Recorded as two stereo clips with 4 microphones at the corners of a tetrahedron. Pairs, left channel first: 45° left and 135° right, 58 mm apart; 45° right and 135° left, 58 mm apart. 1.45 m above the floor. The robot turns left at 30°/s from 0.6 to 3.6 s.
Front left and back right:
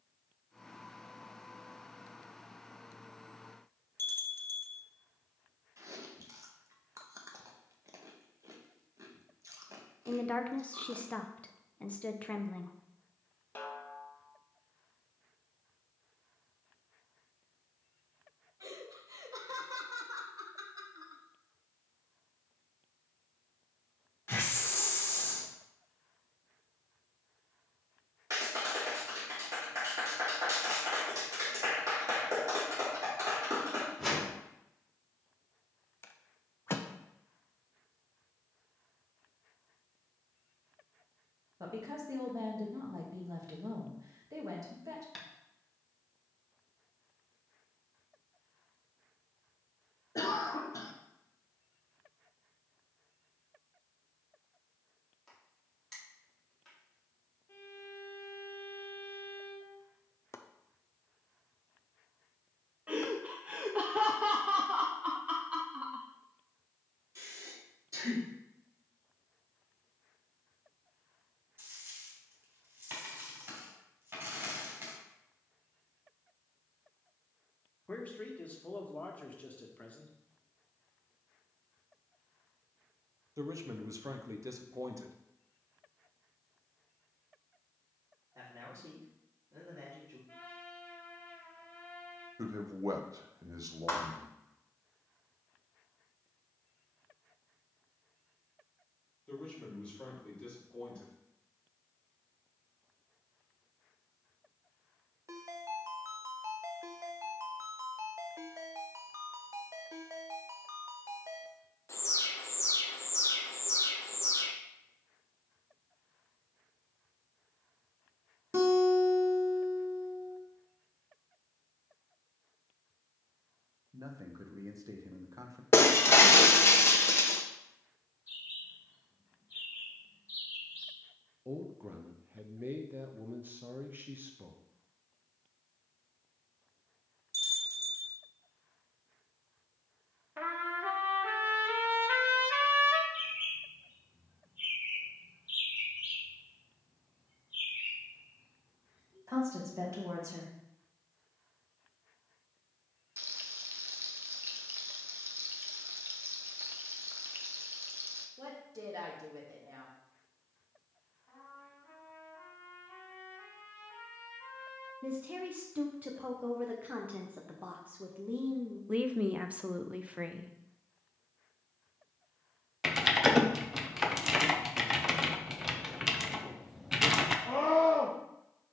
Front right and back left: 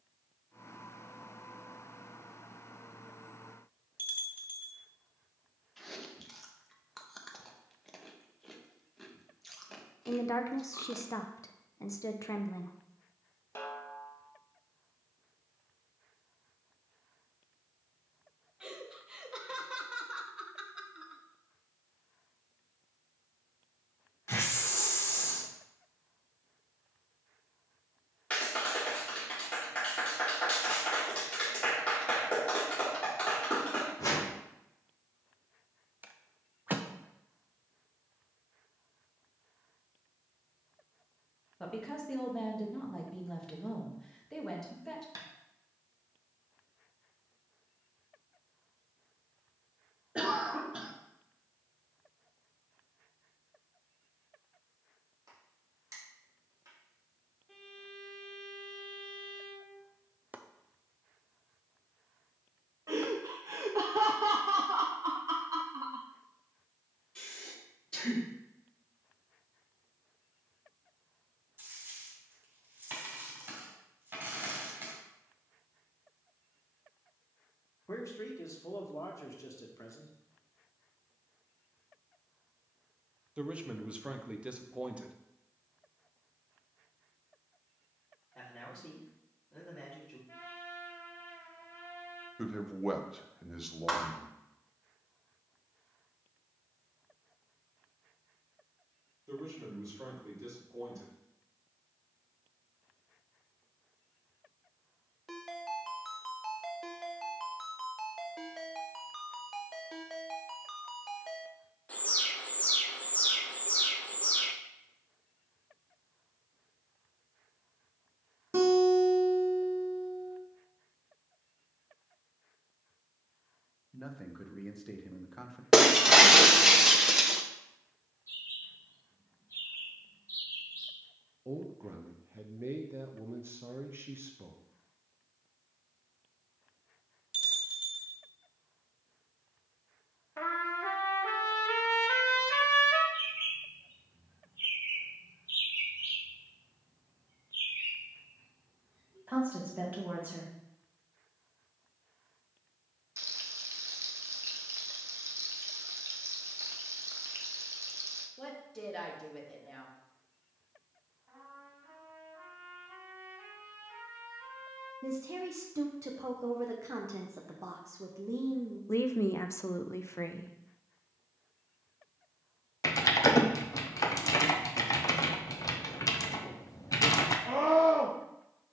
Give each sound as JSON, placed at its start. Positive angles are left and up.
{"t": 4.0, "sound": "a bell", "azimuth_deg": 85, "distance_m": 1.0}
{"t": 5.8, "sound": "chewing", "azimuth_deg": -130, "distance_m": 0.9}
{"t": 10.1, "sound": "a woman speaking", "azimuth_deg": -20, "distance_m": 0.6}
{"t": 13.6, "sound": "a snare drum", "azimuth_deg": -5, "distance_m": 1.0}
{"t": 18.6, "sound": "laughter", "azimuth_deg": -150, "distance_m": 1.0}
{"t": 24.3, "sound": "a hiss", "azimuth_deg": -5, "distance_m": 1.3}
{"t": 28.3, "sound": "a clap", "azimuth_deg": -110, "distance_m": 3.0}
{"t": 34.0, "sound": "a whoosh", "azimuth_deg": -50, "distance_m": 2.5}
{"t": 36.0, "sound": "a rattle", "azimuth_deg": 80, "distance_m": 0.6}
{"t": 41.6, "sound": "a woman speaking", "azimuth_deg": -125, "distance_m": 1.8}
{"t": 45.1, "sound": "tapping", "azimuth_deg": 135, "distance_m": 1.2}
{"t": 50.1, "sound": "a cough", "azimuth_deg": 65, "distance_m": 1.2}
{"t": 55.3, "sound": "a crack", "azimuth_deg": 125, "distance_m": 2.5}
{"t": 57.5, "sound": "a violin", "azimuth_deg": 45, "distance_m": 1.4}
{"t": 60.3, "sound": "chopping", "azimuth_deg": 75, "distance_m": 0.6}
{"t": 62.9, "sound": "laughter", "azimuth_deg": 160, "distance_m": 0.5}
{"t": 67.2, "sound": "breathing", "azimuth_deg": -120, "distance_m": 3.0}
{"t": 71.6, "sound": "a dropped coin", "azimuth_deg": 180, "distance_m": 2.5}
{"t": 77.9, "sound": "a man speaking", "azimuth_deg": -20, "distance_m": 1.4}
{"t": 83.4, "sound": "a man speaking", "azimuth_deg": -155, "distance_m": 0.8}
{"t": 88.3, "sound": "a man speaking", "azimuth_deg": -110, "distance_m": 3.0}
{"t": 90.3, "sound": "a trumpet", "azimuth_deg": -15, "distance_m": 1.9}
{"t": 92.4, "sound": "a man speaking", "azimuth_deg": -140, "distance_m": 0.9}
{"t": 93.9, "sound": "a thud", "azimuth_deg": 50, "distance_m": 1.1}
{"t": 99.3, "sound": "a man speaking", "azimuth_deg": 115, "distance_m": 3.0}
{"t": 105.3, "sound": "a ringtone", "azimuth_deg": -135, "distance_m": 0.7}
{"t": 111.9, "sound": "an alarm", "azimuth_deg": 15, "distance_m": 0.8}
{"t": 118.5, "sound": "a guitar", "azimuth_deg": 175, "distance_m": 1.1}
{"t": 123.9, "sound": "a man speaking", "azimuth_deg": -130, "distance_m": 0.9}
{"t": 125.7, "sound": "breaking glass", "azimuth_deg": 60, "distance_m": 0.8}
{"t": 128.3, "sound": "a bird", "azimuth_deg": -75, "distance_m": 3.5}
{"t": 131.4, "sound": "a man speaking", "azimuth_deg": 175, "distance_m": 0.7}
{"t": 137.3, "sound": "a bell", "azimuth_deg": -150, "distance_m": 2.5}
{"t": 140.4, "sound": "a trumpet", "azimuth_deg": -85, "distance_m": 0.9}
{"t": 143.1, "sound": "a bird", "azimuth_deg": 160, "distance_m": 3.0}
{"t": 149.3, "sound": "a woman speaking", "azimuth_deg": -165, "distance_m": 1.8}
{"t": 153.2, "sound": "frying", "azimuth_deg": 175, "distance_m": 0.7}
{"t": 158.4, "sound": "a woman speaking", "azimuth_deg": -125, "distance_m": 2.0}
{"t": 161.3, "sound": "a trumpet", "azimuth_deg": 90, "distance_m": 4.0}
{"t": 165.0, "sound": "a woman speaking", "azimuth_deg": 165, "distance_m": 0.9}
{"t": 168.9, "sound": "a woman speaking", "azimuth_deg": -70, "distance_m": 0.6}
{"t": 172.8, "sound": "typing on a keyboard", "azimuth_deg": -55, "distance_m": 0.7}
{"t": 177.4, "sound": "a scream", "azimuth_deg": 105, "distance_m": 1.0}